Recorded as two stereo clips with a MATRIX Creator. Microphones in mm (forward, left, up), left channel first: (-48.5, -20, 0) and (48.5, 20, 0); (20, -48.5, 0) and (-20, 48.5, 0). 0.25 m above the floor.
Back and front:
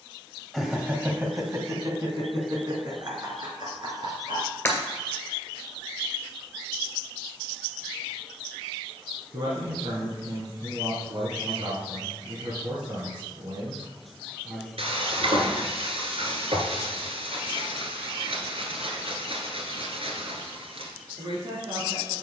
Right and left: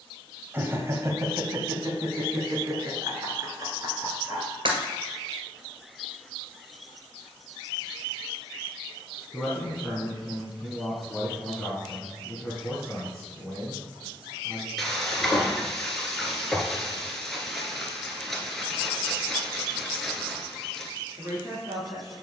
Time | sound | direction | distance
0.5 | laughter | 115° left | 1.1 m
4.7 | breaking glass | 130° left | 2 m
9.3 | a man speaking | 20° left | 2.5 m
14.8 | frying | 20° left | 1.4 m
21.2 | a woman speaking | 55° left | 3 m